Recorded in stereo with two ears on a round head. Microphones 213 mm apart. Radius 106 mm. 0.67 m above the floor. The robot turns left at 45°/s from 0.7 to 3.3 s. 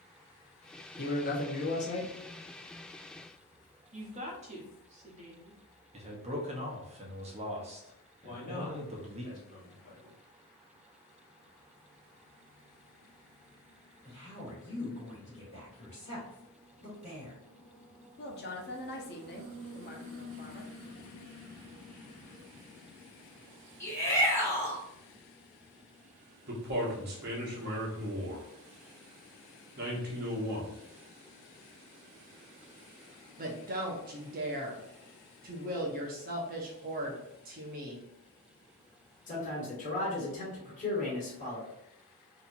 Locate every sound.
1.0 s a man speaking: 85° left, 1.0 m; by 2.1 s 35° left, 1.0 m
3.9 s a woman speaking: 30° right (ahead or behind), 1.2 m
5.9 s a man speaking: 25° right (ahead or behind), 1.0 m
8.2 s a man speaking: 35° left (ahead or behind), 2.0 m
14.0 s a woman speaking: 30° left (ahead or behind), 2.5 m
18.2 s a woman speaking: 45° left (ahead or behind), 0.9 m
23.8 s a shout: 10° left (ahead or behind), 2.0 m
26.5 s a man speaking: 45° right (ahead or behind), 1.3 m
33.4 s a woman speaking: 40° right (ahead or behind), 0.8 m
39.3 s a man speaking: 35° left (ahead or behind), 2.5 m